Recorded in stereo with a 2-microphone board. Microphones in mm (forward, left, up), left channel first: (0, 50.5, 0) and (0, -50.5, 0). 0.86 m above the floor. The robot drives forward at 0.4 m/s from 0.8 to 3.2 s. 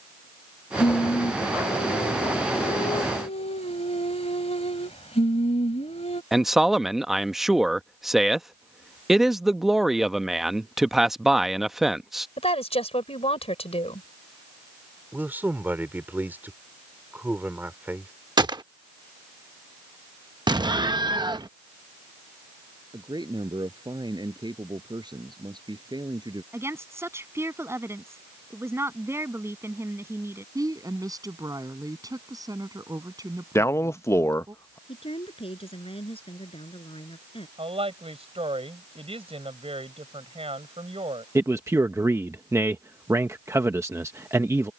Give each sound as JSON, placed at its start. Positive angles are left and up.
{"t": 0.8, "sound": "singing", "side_deg": 65}
{"t": 6.3, "sound": "a man speaking", "side_deg": 0}
{"t": 12.4, "sound": "a woman speaking", "side_deg": 75}
{"t": 15.1, "sound": "a man speaking", "side_deg": -15}
{"t": 18.4, "sound": "a gunshot", "side_deg": -45}
{"t": 20.5, "sound": "an explosion", "side_deg": -45}
{"t": 22.9, "sound": "a man speaking", "side_deg": -45}
{"t": 26.5, "sound": "a woman speaking", "side_deg": -25}
{"t": 30.6, "sound": "a woman speaking", "side_deg": -35}
{"t": 33.5, "sound": "a man speaking", "side_deg": 25}
{"t": 34.9, "sound": "a woman speaking", "side_deg": 60}
{"t": 37.6, "sound": "a woman speaking", "side_deg": -65}
{"t": 41.4, "sound": "a man speaking", "side_deg": -25}